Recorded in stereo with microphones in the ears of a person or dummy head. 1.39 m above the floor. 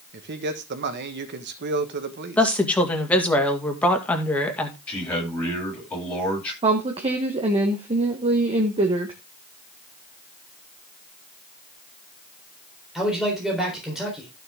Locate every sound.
0.1 s a man speaking: 50° right (ahead or behind), 1.5 m
2.4 s a woman speaking: 10° left (ahead or behind), 2.5 m
4.9 s a man speaking: 5° left (ahead or behind), 9 m
6.6 s a woman speaking: 25° right (ahead or behind), 1.3 m
12.9 s a man speaking: 5° right (ahead or behind), 4 m